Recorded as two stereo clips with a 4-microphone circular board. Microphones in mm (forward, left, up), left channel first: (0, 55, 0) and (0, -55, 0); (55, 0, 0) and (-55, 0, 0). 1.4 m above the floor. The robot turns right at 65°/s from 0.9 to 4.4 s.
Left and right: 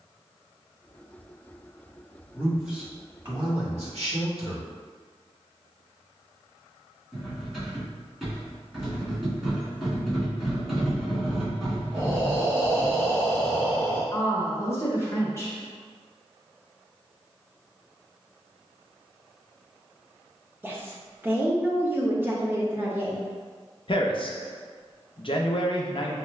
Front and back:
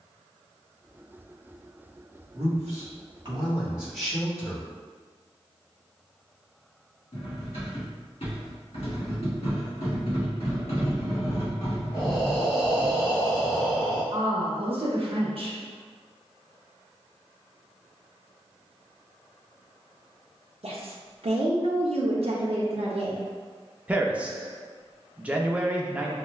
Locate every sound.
2.4 s a man speaking: 165° left, 1.4 m; by 4.6 s 65° right, 1.4 m
7.1 s cutlery clinking: 5° right, 1.7 m
11.9 s breathing: 50° right, 1.5 m
14.1 s a woman speaking: 155° left, 0.9 m
20.6 s a woman speaking: 160° right, 0.6 m
23.9 s a man speaking: 105° left, 0.5 m